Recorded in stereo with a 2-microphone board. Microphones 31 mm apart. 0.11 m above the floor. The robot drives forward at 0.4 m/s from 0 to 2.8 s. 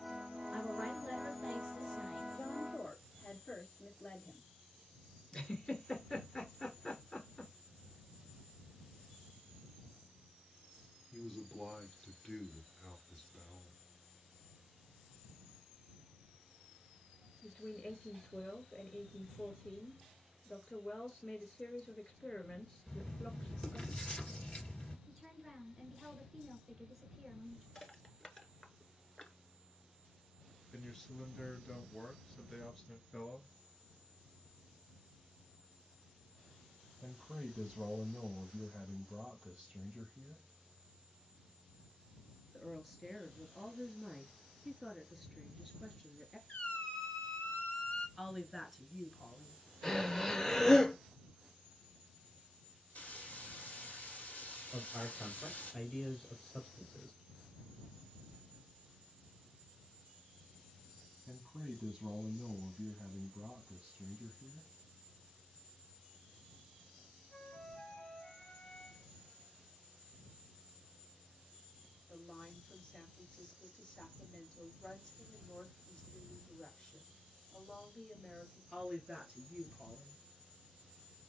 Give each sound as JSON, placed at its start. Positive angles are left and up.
{"t": 0.5, "sound": "a woman speaking", "side_deg": -15, "distance_m": 1.3}
{"t": 2.3, "sound": "a woman speaking", "side_deg": 40, "distance_m": 1.6}
{"t": 5.3, "sound": "a giggle", "side_deg": 30, "distance_m": 1.3}
{"t": 11.1, "sound": "a man speaking", "side_deg": 20, "distance_m": 1.6}
{"t": 17.4, "sound": "a woman speaking", "side_deg": 35, "distance_m": 1.5}
{"t": 22.9, "sound": "writing", "side_deg": 35, "distance_m": 1.9}
{"t": 25.1, "sound": "a woman speaking", "side_deg": -5, "distance_m": 1.1}
{"t": 27.8, "sound": "crushing", "side_deg": 20, "distance_m": 0.8}
{"t": 30.7, "sound": "a man speaking", "side_deg": 10, "distance_m": 1.3}
{"t": 37.0, "sound": "a man speaking", "side_deg": -30, "distance_m": 3.0}
{"t": 42.5, "sound": "a woman speaking", "side_deg": 0, "distance_m": 1.6}
{"t": 46.5, "sound": "a squeak", "side_deg": 60, "distance_m": 0.9}
{"t": 48.2, "sound": "a woman speaking", "side_deg": 5, "distance_m": 1.2}
{"t": 49.8, "sound": "breathing", "side_deg": 20, "distance_m": 0.7}
{"t": 53.0, "sound": "frying", "side_deg": 55, "distance_m": 1.7}
{"t": 54.7, "sound": "a man speaking", "side_deg": 10, "distance_m": 2.5}
{"t": 61.3, "sound": "a man speaking", "side_deg": -30, "distance_m": 3.0}
{"t": 67.3, "sound": "a flute", "side_deg": 40, "distance_m": 1.2}
{"t": 72.1, "sound": "a woman speaking", "side_deg": 25, "distance_m": 1.9}
{"t": 78.7, "sound": "a woman speaking", "side_deg": -30, "distance_m": 1.9}